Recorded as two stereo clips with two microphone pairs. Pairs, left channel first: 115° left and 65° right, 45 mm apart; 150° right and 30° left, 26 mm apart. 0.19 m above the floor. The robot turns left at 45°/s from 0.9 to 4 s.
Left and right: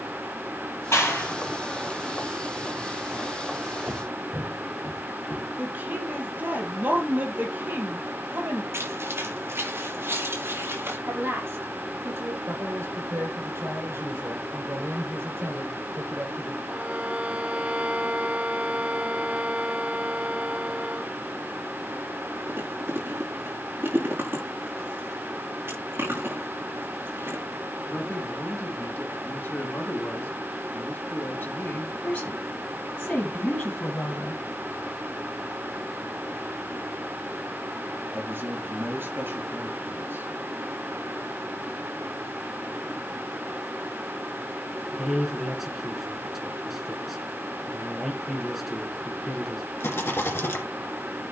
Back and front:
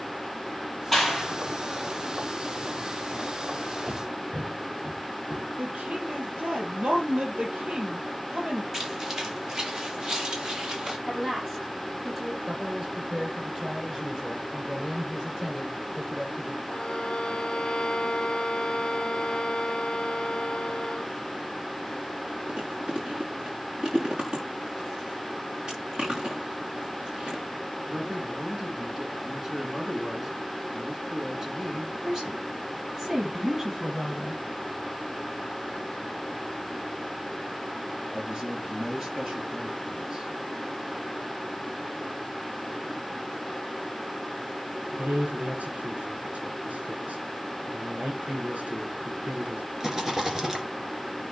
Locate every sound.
0.9 s a clap: 125° left, 3.5 m; by 1.3 s 105° left, 3.5 m
3.9 s footsteps: 45° right, 5.5 m
5.6 s a woman speaking: 20° right, 4.5 m
8.7 s footsteps: 45° right, 3.5 m; by 11.0 s 35° right, 6 m
11.1 s a woman speaking: 45° right, 4 m
12.5 s a man speaking: 50° right, 5.5 m
16.7 s a violin: 110° right, 0.6 m
22.5 s chewing: 35° right, 5.5 m
27.9 s a man speaking: 105° left, 2 m
32.0 s a woman speaking: 85° left, 1.8 m
38.1 s a man speaking: 35° right, 4.5 m
44.9 s a man speaking: 25° left, 3 m
49.8 s a rattle: 100° left, 2 m